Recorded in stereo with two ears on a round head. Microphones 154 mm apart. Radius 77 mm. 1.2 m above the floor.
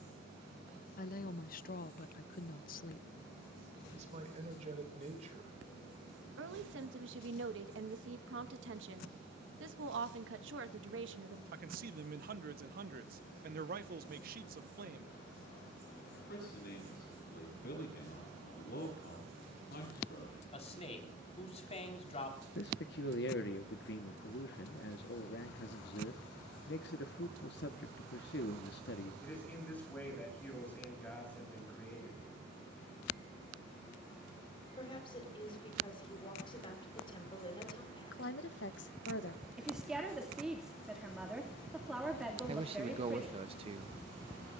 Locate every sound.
1.0 s a woman speaking: 50° left (ahead or behind), 0.5 m
3.9 s a man speaking: 40° right (ahead or behind), 4.5 m
6.4 s a woman speaking: 75° right (ahead or behind), 1.3 m
11.5 s a man speaking: 50° right (ahead or behind), 0.9 m
16.3 s a man speaking: 55° left (ahead or behind), 8.5 m
20.5 s a man speaking: 35° left (ahead or behind), 4 m
22.6 s a man speaking: 65° left (ahead or behind), 1.1 m
29.2 s a man speaking: 10° left (ahead or behind), 9 m
34.8 s a woman speaking: 30° left (ahead or behind), 4.5 m
38.1 s a woman speaking: 65° left (ahead or behind), 0.8 m
39.6 s a woman speaking: 5° right (ahead or behind), 2 m
42.5 s a man speaking: 30° right (ahead or behind), 0.6 m